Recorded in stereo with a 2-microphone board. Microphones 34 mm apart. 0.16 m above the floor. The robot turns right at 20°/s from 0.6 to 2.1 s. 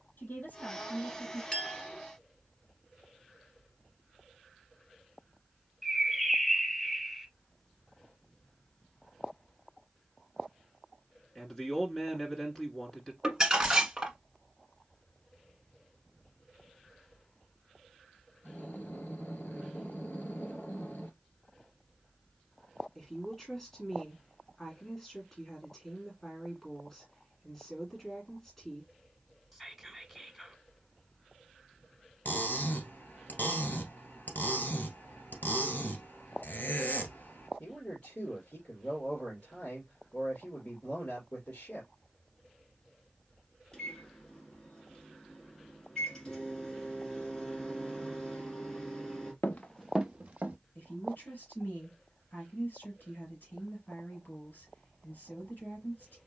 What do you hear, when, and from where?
0.2 s a woman speaking: 70° left (ahead or behind), 3.5 m; by 1.4 s 75° left (ahead or behind), 3.5 m
1.5 s a clink: 20° left (ahead or behind), 2 m; by 1.9 s 15° left (ahead or behind), 2 m
5.8 s a bird: centre (ahead or behind), 1.0 m
11.3 s a man speaking: 10° left (ahead or behind), 1.7 m
13.2 s crumpling: 20° right (ahead or behind), 1.5 m
18.4 s breathing: 60° left (ahead or behind), 3 m
22.9 s a woman speaking: 5° left (ahead or behind), 1.8 m
29.5 s whispering: 5° left (ahead or behind), 1.2 m
32.2 s cutlery clinking: 60° left (ahead or behind), 1.6 m
37.6 s a man speaking: 40° left (ahead or behind), 3 m
43.7 s a microwave: 20° left (ahead or behind), 1.9 m
49.4 s running footsteps: 55° left (ahead or behind), 0.7 m; by 50.6 s 50° right (ahead or behind), 1.3 m
50.8 s a woman speaking: 60° left (ahead or behind), 4 m